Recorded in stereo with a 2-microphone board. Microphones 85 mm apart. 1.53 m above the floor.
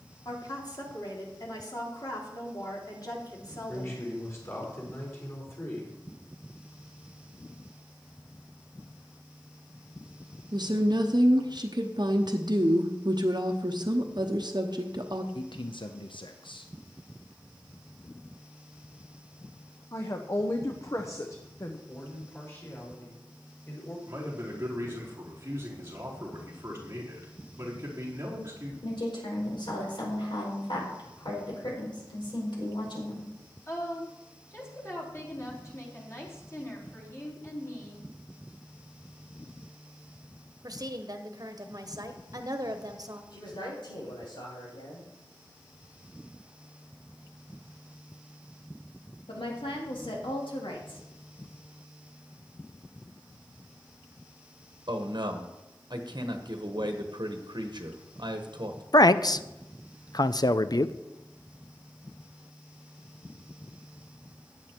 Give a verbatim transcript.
Our paths separated, and I saw Kraft no more and Judkins seldom. Spring shooting was stopped in nineteen oh three. Was there nothing she could find to do which would offer some other subject to occupy? eighteen seventy-six. I have only to press it and warn impartiality. In or might have been a good reason for refusing his offer when he first made it, but it could be no excuse. Midget turned and saw that someone had, in fact, parted the curtains and seemed to be watching them. Oh, just about big enough to make a nice dinner for you and me. Proceeding then the current of my sight, another of them saw. She was nineteen when I saw her again. But my plan will set all to rights. Oh no, I cannot give away the pretty creature I have taught. Franks, Conseil rebuked.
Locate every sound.
0.2 s a woman speaking: 50° left (ahead or behind), 3 m
3.7 s a man speaking: 30° left (ahead or behind), 4.5 m
10.5 s a woman speaking: 55° right (ahead or behind), 0.9 m
15.3 s a man speaking: 75° left (ahead or behind), 1.0 m
19.9 s a woman speaking: 35° left (ahead or behind), 1.0 m
21.9 s a man speaking: 30° left (ahead or behind), 5 m
24.1 s a man speaking: 30° right (ahead or behind), 4 m
28.8 s a woman speaking: 65° left (ahead or behind), 5 m
33.7 s a woman speaking: 35° left (ahead or behind), 4 m
40.6 s a woman speaking: 50° right (ahead or behind), 1.2 m
43.3 s a man speaking: 65° left (ahead or behind), 7 m
49.3 s a woman speaking: 90° left, 3 m
54.9 s a man speaking: 60° right (ahead or behind), 1.2 m
58.9 s a man speaking: 50° left (ahead or behind), 0.6 m